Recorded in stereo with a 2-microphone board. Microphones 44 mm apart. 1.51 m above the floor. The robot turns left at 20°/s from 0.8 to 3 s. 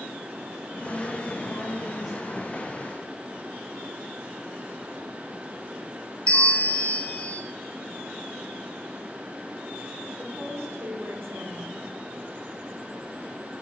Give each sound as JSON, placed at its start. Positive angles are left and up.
{"t": 0.7, "sound": "a woman speaking", "azimuth_deg": -160, "distance_m": 7.0}
{"t": 6.3, "sound": "a bell", "side_deg": 30, "distance_m": 1.5}
{"t": 10.2, "sound": "a woman speaking", "side_deg": -85, "distance_m": 4.0}